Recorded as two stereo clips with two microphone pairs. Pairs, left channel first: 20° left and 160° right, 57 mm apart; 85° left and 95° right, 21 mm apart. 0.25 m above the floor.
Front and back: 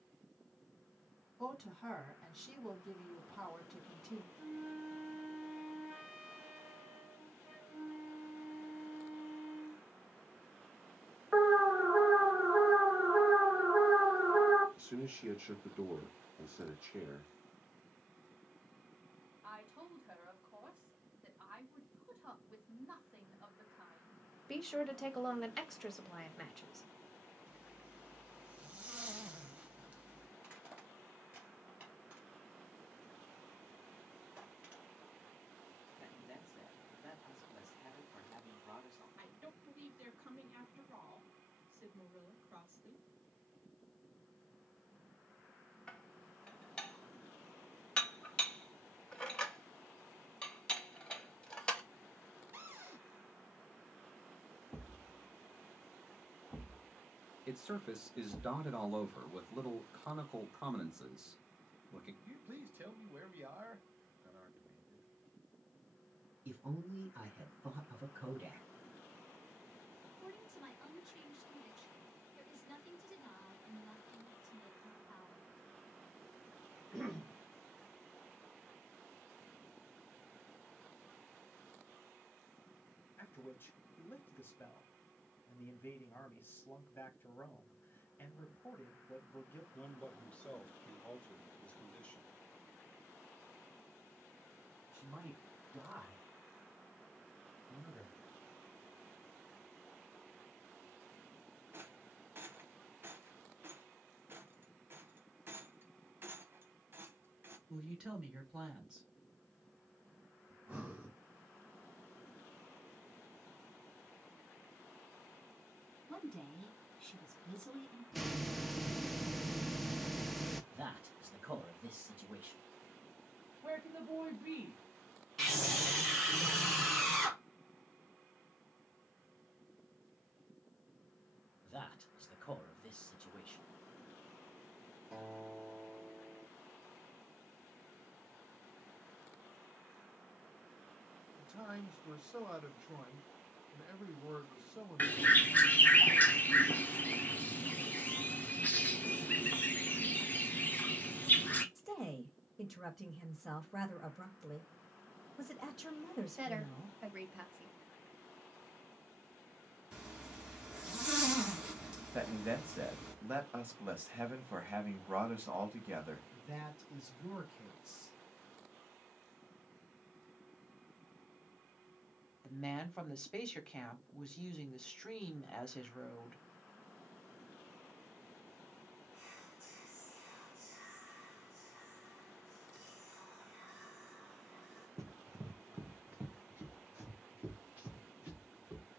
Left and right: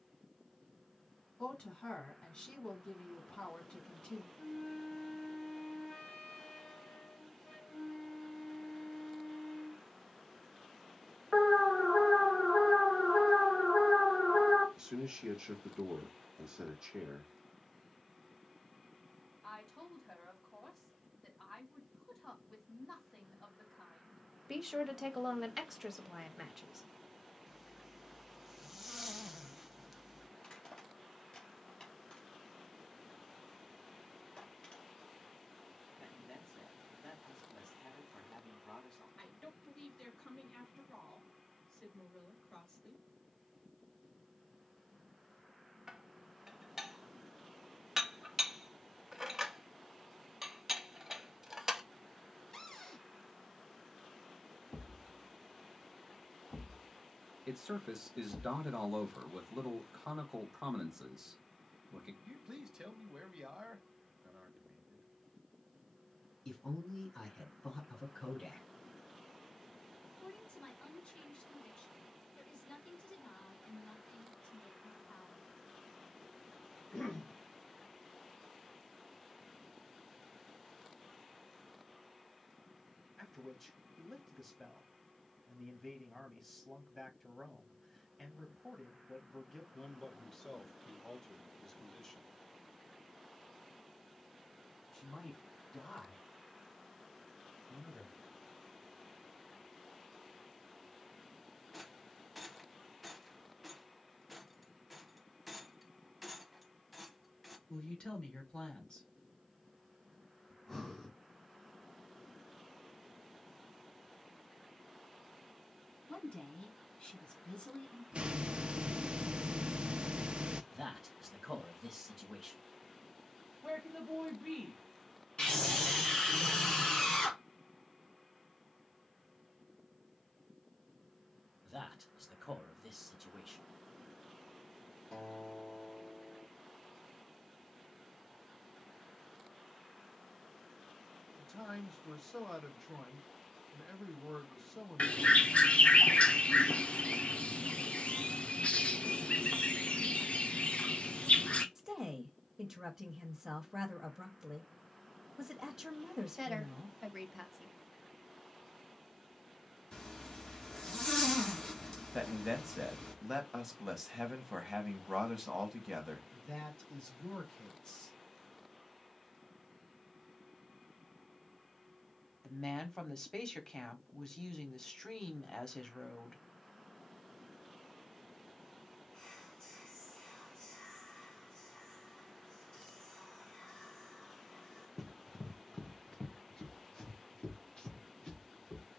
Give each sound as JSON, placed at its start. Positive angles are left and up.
{"t": 1.4, "sound": "a woman speaking", "azimuth_deg": 105, "distance_m": 2.5}
{"t": 4.4, "sound": "a flute", "azimuth_deg": 125, "distance_m": 2.0}
{"t": 11.3, "sound": "an alarm", "azimuth_deg": 160, "distance_m": 1.0}
{"t": 14.8, "sound": "a man speaking", "azimuth_deg": -120, "distance_m": 1.1}
{"t": 19.4, "sound": "a woman speaking", "azimuth_deg": 155, "distance_m": 1.8}
{"t": 24.5, "sound": "a woman speaking", "azimuth_deg": -45, "distance_m": 0.9}
{"t": 27.5, "sound": "a zipper", "azimuth_deg": -160, "distance_m": 0.7}
{"t": 30.4, "sound": "crushing", "azimuth_deg": 130, "distance_m": 2.5}
{"t": 36.0, "sound": "a man speaking", "azimuth_deg": 115, "distance_m": 2.0}
{"t": 39.2, "sound": "a woman speaking", "azimuth_deg": 140, "distance_m": 2.5}
{"t": 45.9, "sound": "dishes clattering", "azimuth_deg": -35, "distance_m": 0.9}
{"t": 52.5, "sound": "a cupboard door", "azimuth_deg": 145, "distance_m": 1.1}
{"t": 54.7, "sound": "a thud", "azimuth_deg": 115, "distance_m": 3.0}
{"t": 57.5, "sound": "a man speaking", "azimuth_deg": -105, "distance_m": 0.9}
{"t": 62.2, "sound": "a man speaking", "azimuth_deg": -135, "distance_m": 1.1}
{"t": 66.5, "sound": "a man speaking", "azimuth_deg": 145, "distance_m": 3.0}
{"t": 70.0, "sound": "a woman speaking", "azimuth_deg": 110, "distance_m": 2.0}
{"t": 76.8, "sound": "a cough", "azimuth_deg": 105, "distance_m": 3.0}
{"t": 83.2, "sound": "a man speaking", "azimuth_deg": 5, "distance_m": 1.3}
{"t": 89.7, "sound": "a man speaking", "azimuth_deg": 45, "distance_m": 1.2}
{"t": 94.9, "sound": "a man speaking", "azimuth_deg": 135, "distance_m": 2.5}
{"t": 101.7, "sound": "a rattle", "azimuth_deg": 175, "distance_m": 0.7}
{"t": 107.7, "sound": "a woman speaking", "azimuth_deg": 120, "distance_m": 3.0}
{"t": 110.5, "sound": "breathing", "azimuth_deg": 150, "distance_m": 1.9}
{"t": 116.1, "sound": "a woman speaking", "azimuth_deg": 100, "distance_m": 2.5}
{"t": 118.1, "sound": "a hiss", "azimuth_deg": -70, "distance_m": 0.7}
{"t": 120.7, "sound": "a man speaking", "azimuth_deg": 170, "distance_m": 1.2}
{"t": 123.6, "sound": "a woman speaking", "azimuth_deg": 175, "distance_m": 1.2}
{"t": 125.4, "sound": "a scream", "azimuth_deg": 105, "distance_m": 3.0}
{"t": 131.7, "sound": "a man speaking", "azimuth_deg": -15, "distance_m": 1.0}
{"t": 135.1, "sound": "a guitar", "azimuth_deg": 130, "distance_m": 3.0}
{"t": 141.4, "sound": "a man speaking", "azimuth_deg": 150, "distance_m": 0.9}
{"t": 145.0, "sound": "a bird", "azimuth_deg": 75, "distance_m": 0.7}
{"t": 151.8, "sound": "a woman speaking", "azimuth_deg": -70, "distance_m": 1.0}
{"t": 156.4, "sound": "a woman speaking", "azimuth_deg": -175, "distance_m": 1.0}
{"t": 159.9, "sound": "a zipper", "azimuth_deg": 125, "distance_m": 1.9}
{"t": 162.1, "sound": "a man speaking", "azimuth_deg": -175, "distance_m": 1.1}
{"t": 166.3, "sound": "a man speaking", "azimuth_deg": 120, "distance_m": 2.5}
{"t": 172.4, "sound": "a woman speaking", "azimuth_deg": 70, "distance_m": 1.0}
{"t": 179.1, "sound": "whispering", "azimuth_deg": 120, "distance_m": 3.0}
{"t": 185.0, "sound": "running footsteps", "azimuth_deg": 175, "distance_m": 0.7}